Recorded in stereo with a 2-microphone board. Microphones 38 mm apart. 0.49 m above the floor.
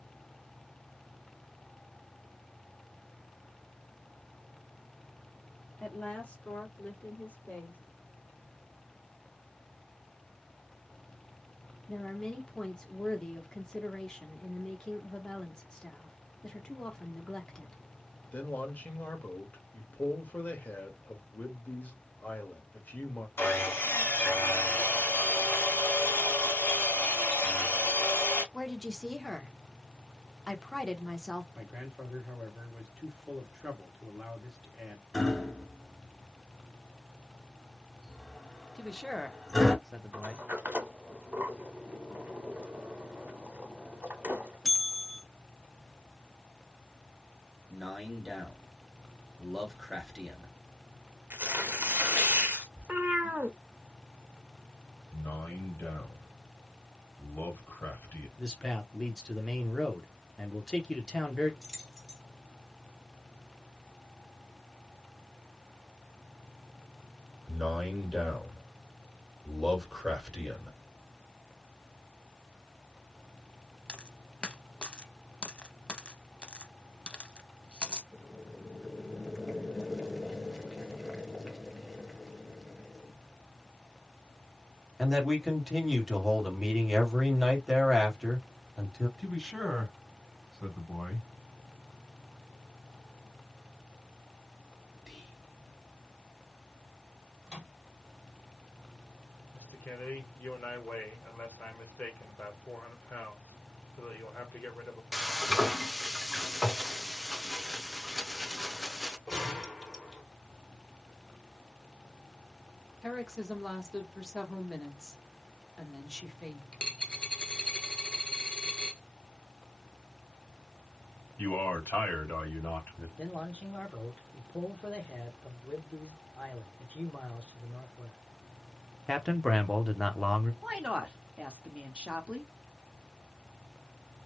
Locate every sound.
5.8 s a woman speaking: 25° left (ahead or behind), 1.3 m; by 7.8 s 50° left (ahead or behind), 2.0 m
11.9 s a woman speaking: 20° left (ahead or behind), 1.2 m
18.3 s a man speaking: 45° left (ahead or behind), 1.4 m
23.4 s sawing: 70° left (ahead or behind), 1.4 m
28.5 s a woman speaking: 10° left (ahead or behind), 0.8 m
31.6 s a man speaking: 5° right (ahead or behind), 1.4 m
35.1 s hammering: 15° left (ahead or behind), 1.5 m
38.8 s a man speaking: 5° right (ahead or behind), 0.7 m
40.1 s a sliding door: 45° right (ahead or behind), 0.9 m
44.6 s a bell: 10° left (ahead or behind), 0.9 m
47.7 s a man speaking: 10° right (ahead or behind), 1.7 m
51.3 s tearing paper: 60° right (ahead or behind), 1.2 m
52.8 s a cat meowing: 45° right (ahead or behind), 0.7 m
55.1 s a man speaking: 60° left (ahead or behind), 2.0 m
58.4 s a man speaking: 15° left (ahead or behind), 0.7 m
61.6 s keys jangling: 5° right (ahead or behind), 1.9 m
67.5 s a man speaking: 5° left (ahead or behind), 2 m
73.9 s a dropped coin: 25° left (ahead or behind), 0.6 m
78.1 s boiling: 15° right (ahead or behind), 1.0 m
85.0 s a man speaking: 15° right (ahead or behind), 1.3 m
89.2 s a man speaking: centre (ahead or behind), 2.5 m
95.1 s whispering: centre (ahead or behind), 1.8 m
97.5 s a microwave: 15° right (ahead or behind), 1.6 m
99.5 s a man speaking: 45° left (ahead or behind), 1.3 m
105.1 s frying: 5° left (ahead or behind), 0.8 m
109.3 s a gunshot: 10° right (ahead or behind), 2.5 m
113.0 s a woman speaking: 5° left (ahead or behind), 1.2 m
116.7 s a dropped coin: 25° left (ahead or behind), 0.5 m
121.4 s a man speaking: 55° left (ahead or behind), 2 m
123.2 s a man speaking: 30° left (ahead or behind), 1.0 m
129.1 s a man speaking: 10° left (ahead or behind), 0.7 m
130.6 s a woman speaking: 25° right (ahead or behind), 1.0 m